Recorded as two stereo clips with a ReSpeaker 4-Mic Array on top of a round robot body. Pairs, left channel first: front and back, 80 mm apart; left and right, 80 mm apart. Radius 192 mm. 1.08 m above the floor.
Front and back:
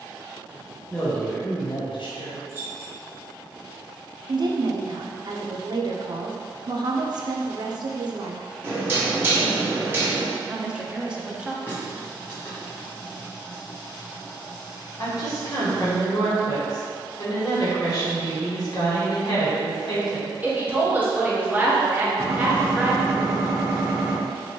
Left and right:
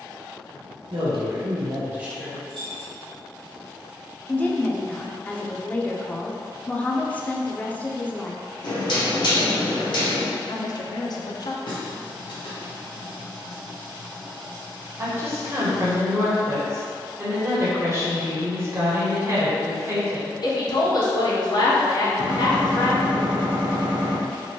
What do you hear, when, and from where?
0.9 s a man speaking: 80° right, 1.1 m; by 2.4 s 10° left, 0.8 m
2.5 s keys jangling: 115° right, 0.5 m
4.3 s a woman speaking: 160° left, 0.6 m
8.6 s knocking: 115° left, 1.1 m
10.3 s a woman speaking: 105° left, 0.7 m
11.7 s a running tap: 70° left, 0.5 m
15.0 s a woman speaking: 35° right, 1.4 m
20.4 s a woman speaking: 115° left, 1.1 m
22.2 s a gunshot: 95° right, 0.9 m